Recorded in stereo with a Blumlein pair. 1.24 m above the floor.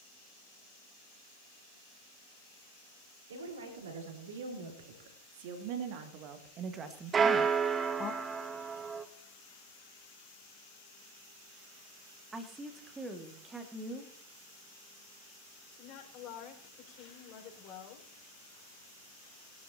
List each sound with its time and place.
3.3 s a woman speaking: 65° right, 5 m; by 8.1 s 25° left, 1.5 m
7.1 s a bell: 20° right, 0.9 m
12.3 s a woman speaking: 15° right, 2 m
15.8 s a woman speaking: 40° left, 5.5 m